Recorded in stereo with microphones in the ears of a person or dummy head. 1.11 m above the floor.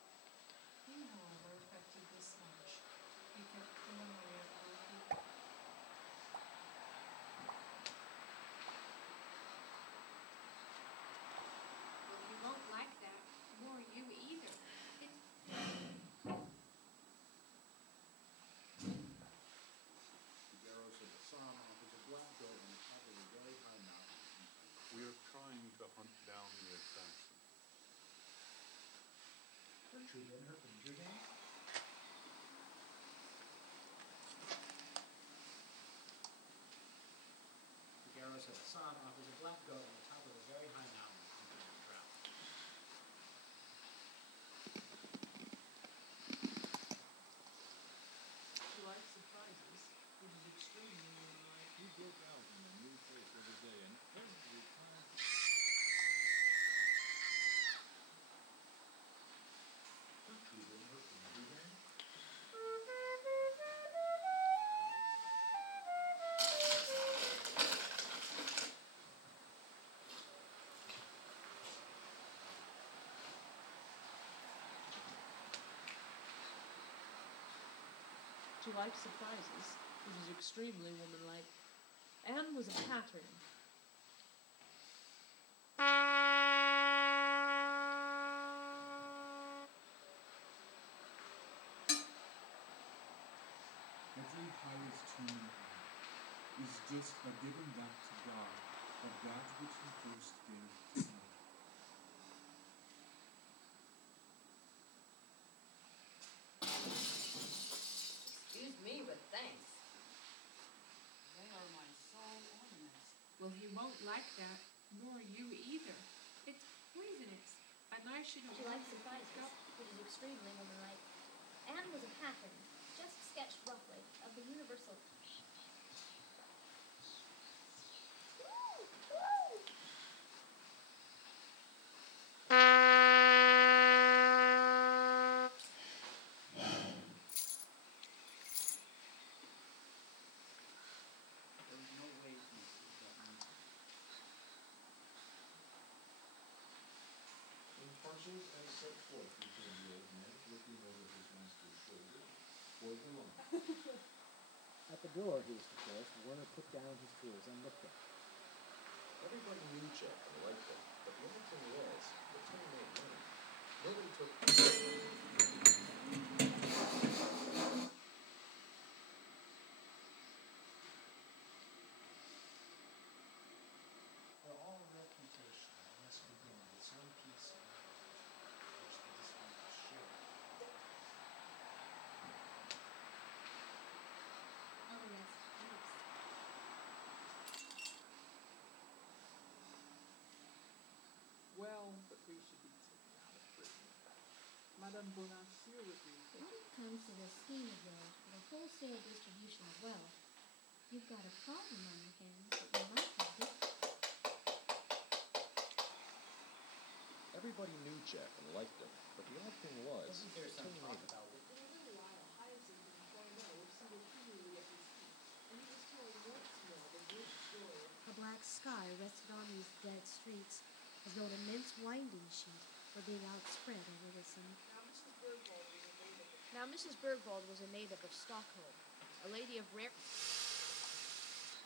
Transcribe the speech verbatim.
He, however, effected this much. He kept the memory of our people. Well, you won't like that, nor you either. It The arrows of the sun offers a black dog on the top of a very high mountain. We are trying to hunt down the assassin. Gertrude and her from Jordan? The arrows of the sun offers a black goat on the top of a very high mountain in the drought. She likes surprises, which is extremely unlike. We go out in a new place every day, and every time. Gertrude and her from Jordan? She liked surprises, which was extremely womanlike. Anne was a pattern. Every highest human act is just a giving back to God of that which He first gave to man. Excuse me, but thanks. They are my sole ornaments. Well, he won't like that, nor you either. It's poisonous, and I should have... She liked surprises, which is extremely womanlike. Anne was a pattern, just sketched roughly, of the universal... Woo! Woo! Parcels and set forth between the old man, looking over his master's shoulder, for the long. At the door, he was the first. Werner put down his tools and looked up. Everybody knew Jeff and liked him, but the only thing was, the town made money. Nobody took... For all reputation, I must begin with some piece of which the dispute shared. Oh, yes, thanks. Well, but we should be taken out of prison. Madame Bonacieux would be... When it comes to this scheme of yours for the wholesale distribution of wealth, you've got a problem on your hands that you might have different. Everybody knew Jeff and liked him, but the odd thing was... Wasn't there some talk about it? In a little while, Hyacinth and Poirot seated eagerly at his feet, and he was telling once more the good story. A black sky rested on these dead streets, as though an immense winding sheet were being outspread over the sun. Now Missus Bergwald was a native of Stockholm, a lady of rare...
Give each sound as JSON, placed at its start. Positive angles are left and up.
{"t": 0.9, "sound": "a woman speaking", "side_deg": 15, "distance_m": 8.0}
{"t": 5.1, "sound": "a pop", "side_deg": -65, "distance_m": 1.5}
{"t": 12.1, "sound": "a woman speaking", "side_deg": 70, "distance_m": 3.5}
{"t": 14.5, "sound": "breathing", "side_deg": 5, "distance_m": 6.0}
{"t": 16.2, "sound": "a thud", "side_deg": 0, "distance_m": 5.5}
{"t": 20.5, "sound": "a man speaking", "side_deg": -65, "distance_m": 1.4}
{"t": 24.9, "sound": "a man speaking", "side_deg": -10, "distance_m": 1.1}
{"t": 29.9, "sound": "a man speaking", "side_deg": 25, "distance_m": 7.5}
{"t": 31.7, "sound": "tearing paper", "side_deg": -70, "distance_m": 0.6}
{"t": 38.0, "sound": "a man speaking", "side_deg": 55, "distance_m": 5.0}
{"t": 44.7, "sound": "chewing", "side_deg": -20, "distance_m": 0.5}
{"t": 48.7, "sound": "a woman speaking", "side_deg": 40, "distance_m": 8.5}
{"t": 51.8, "sound": "a man speaking", "side_deg": -65, "distance_m": 1.1}
{"t": 55.2, "sound": "a scream", "side_deg": -65, "distance_m": 1.8}
{"t": 60.3, "sound": "a man speaking", "side_deg": 10, "distance_m": 6.5}
{"t": 62.5, "sound": "a flute", "side_deg": -10, "distance_m": 1.3}
{"t": 66.4, "sound": "crumpling", "side_deg": -10, "distance_m": 5.0}
{"t": 70.0, "sound": "footsteps", "side_deg": -5, "distance_m": 3.0}
{"t": 75.9, "sound": "a finger snap", "side_deg": 5, "distance_m": 2.5}
{"t": 78.6, "sound": "a woman speaking", "side_deg": 25, "distance_m": 1.5}
{"t": 82.7, "sound": "a microwave", "side_deg": 35, "distance_m": 5.5}
{"t": 85.8, "sound": "a trumpet", "side_deg": 15, "distance_m": 0.6}
{"t": 91.9, "sound": "dishes clattering", "side_deg": 60, "distance_m": 1.9}
{"t": 94.2, "sound": "a man speaking", "side_deg": -70, "distance_m": 2.0}
{"t": 101.0, "sound": "a whoosh", "side_deg": 55, "distance_m": 0.6}
{"t": 106.6, "sound": "breaking glass", "side_deg": 5, "distance_m": 4.0}
{"t": 108.2, "sound": "a woman speaking", "side_deg": 50, "distance_m": 5.5}
{"t": 111.2, "sound": "a woman speaking", "side_deg": 5, "distance_m": 6.5}
{"t": 113.4, "sound": "a woman speaking", "side_deg": -75, "distance_m": 2.0}
{"t": 118.5, "sound": "a woman speaking", "side_deg": 0, "distance_m": 5.5}
{"t": 125.1, "sound": "whispering", "side_deg": 40, "distance_m": 0.7}
{"t": 128.4, "sound": "a bird", "side_deg": 15, "distance_m": 1.4}
{"t": 132.5, "sound": "a trumpet", "side_deg": 55, "distance_m": 0.6}
{"t": 135.6, "sound": "breathing", "side_deg": 45, "distance_m": 8.0}
{"t": 137.3, "sound": "keys jangling", "side_deg": 55, "distance_m": 0.7}
{"t": 141.7, "sound": "a man speaking", "side_deg": 70, "distance_m": 2.0}
{"t": 147.8, "sound": "a man speaking", "side_deg": 30, "distance_m": 7.5}
{"t": 153.4, "sound": "laughter", "side_deg": 50, "distance_m": 1.0}
{"t": 154.9, "sound": "a man speaking", "side_deg": 20, "distance_m": 0.8}
{"t": 159.2, "sound": "a man speaking", "side_deg": -70, "distance_m": 3.0}
{"t": 164.4, "sound": "a bell", "side_deg": -50, "distance_m": 0.8}
{"t": 166.6, "sound": "sawing", "side_deg": 5, "distance_m": 6.0}
{"t": 168.0, "sound": "boiling", "side_deg": 20, "distance_m": 7.0}
{"t": 174.4, "sound": "a man speaking", "side_deg": 15, "distance_m": 6.0}
{"t": 180.6, "sound": "a cowbell", "side_deg": 70, "distance_m": 2.0}
{"t": 184.9, "sound": "a woman speaking", "side_deg": 30, "distance_m": 8.0}
{"t": 187.5, "sound": "a clink", "side_deg": 0, "distance_m": 0.9}
{"t": 191.5, "sound": "a woman speaking", "side_deg": 15, "distance_m": 1.4}
{"t": 196.3, "sound": "a woman speaking", "side_deg": 30, "distance_m": 1.5}
{"t": 202.5, "sound": "a clap", "side_deg": 10, "distance_m": 3.0}
{"t": 207.3, "sound": "a man speaking", "side_deg": 25, "distance_m": 0.7}
{"t": 210.1, "sound": "a man speaking", "side_deg": 0, "distance_m": 4.5}
{"t": 211.5, "sound": "a woman speaking", "side_deg": 30, "distance_m": 9.5}
{"t": 218.1, "sound": "a woman speaking", "side_deg": 60, "distance_m": 0.9}
{"t": 224.7, "sound": "a woman speaking", "side_deg": 55, "distance_m": 4.5}
{"t": 226.5, "sound": "a woman speaking", "side_deg": 0, "distance_m": 0.8}
{"t": 230.0, "sound": "a splash", "side_deg": -70, "distance_m": 3.0}